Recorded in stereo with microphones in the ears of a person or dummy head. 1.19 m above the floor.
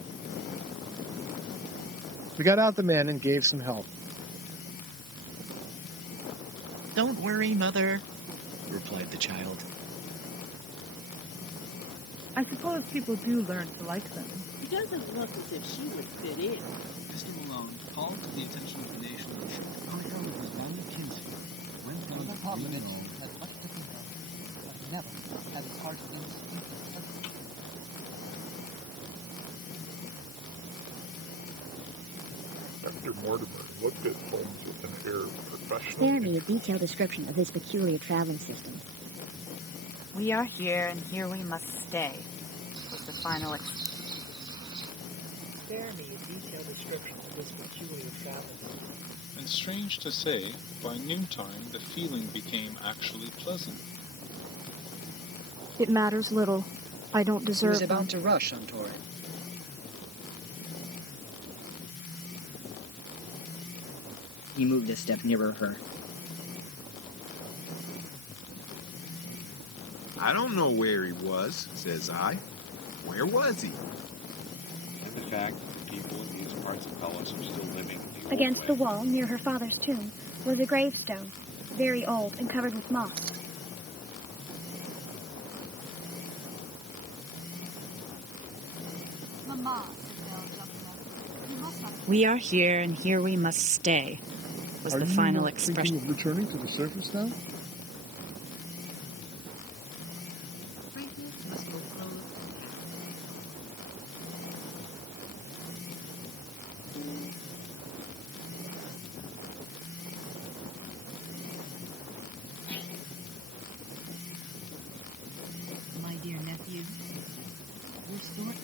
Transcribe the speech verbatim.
We got out the men and gave some help. Don't worry, Mother, replied the child. I suppose people do learn to like them. It doesn't look as if she would fit in. Mister Malone, called to the attention of the nation, our elder was Ronnie Kinsey, went down to Green Mill. That much different but never had his heart been sweet. Mister Mortimer looked at Holmes with an air of professional. Spare me a detailed description of this peculiar traveling system. We are here, and here we must stay, was the final ex- Spare me a detailed description of this peculiar traveling system. And strange to say, by noontime the feeling became actually pleasant. It matters little. I don't deserve He was about them. to rush on Torin. He moved a step nearer her. I don't know where he was, says I. Where was he? In fact, the people in these parts of Hellas are still living the old Against way. the wall, near her father's tomb, was a gravestone, very old and covered with moss. Mama, we are here, and here we must stay, was are the final expression. Are you thinking of returning to the surface now?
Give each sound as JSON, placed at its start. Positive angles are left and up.
{"t": 2.4, "sound": "a man speaking", "side_deg": -20}
{"t": 7.0, "sound": "a man speaking", "side_deg": -60}
{"t": 12.4, "sound": "a woman speaking", "side_deg": -10}
{"t": 14.6, "sound": "a woman speaking", "side_deg": 75}
{"t": 17.1, "sound": "a man speaking", "side_deg": 65}
{"t": 19.9, "sound": "a man speaking", "side_deg": -70}
{"t": 22.1, "sound": "a man speaking", "side_deg": -25}
{"t": 27.2, "sound": "a snare drum", "side_deg": 80}
{"t": 32.8, "sound": "a man speaking", "side_deg": -60}
{"t": 35.9, "sound": "a woman speaking", "side_deg": -50}
{"t": 40.1, "sound": "a woman speaking", "side_deg": 15}
{"t": 42.8, "sound": "a bird", "side_deg": -25}
{"t": 45.6, "sound": "a woman speaking", "side_deg": -40}
{"t": 49.4, "sound": "a man speaking", "side_deg": 25}
{"t": 55.8, "sound": "a woman speaking", "side_deg": -15}
{"t": 57.6, "sound": "a man speaking", "side_deg": -55}
{"t": 64.6, "sound": "a man speaking", "side_deg": 75}
{"t": 70.2, "sound": "a man speaking", "side_deg": 75}
{"t": 75.0, "sound": "a man speaking", "side_deg": 40}
{"t": 78.3, "sound": "a woman speaking", "side_deg": -15}
{"t": 83.2, "sound": "a camera shutter", "side_deg": -45}
{"t": 89.5, "sound": "a woman speaking", "side_deg": -20}
{"t": 92.1, "sound": "a woman speaking", "side_deg": -35}
{"t": 94.9, "sound": "a man speaking", "side_deg": -15}
{"t": 101.0, "sound": "a woman speaking", "side_deg": 60}
{"t": 107.0, "sound": "a piano", "side_deg": 35}
{"t": 112.7, "sound": "a clunk", "side_deg": 10}
{"t": 115.9, "sound": "a man speaking", "side_deg": -45}